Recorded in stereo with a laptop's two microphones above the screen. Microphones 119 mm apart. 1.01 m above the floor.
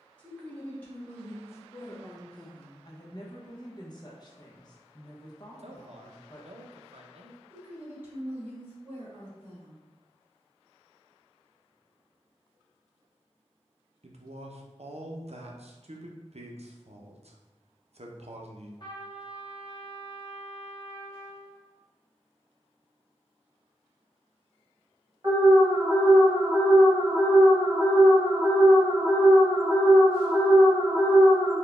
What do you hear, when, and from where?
0.2 s a woman speaking: 10° left (ahead or behind), 1.9 m; by 2.8 s 45° left (ahead or behind), 0.7 m
2.9 s a woman speaking: 35° left (ahead or behind), 0.6 m
5.6 s a man speaking: 65° right (ahead or behind), 0.5 m
7.5 s a woman speaking: 15° right (ahead or behind), 1.9 m
14.0 s a man speaking: 65° right (ahead or behind), 0.6 m
18.8 s a trumpet: 40° left (ahead or behind), 0.6 m
25.2 s an alarm: 35° right (ahead or behind), 1.2 m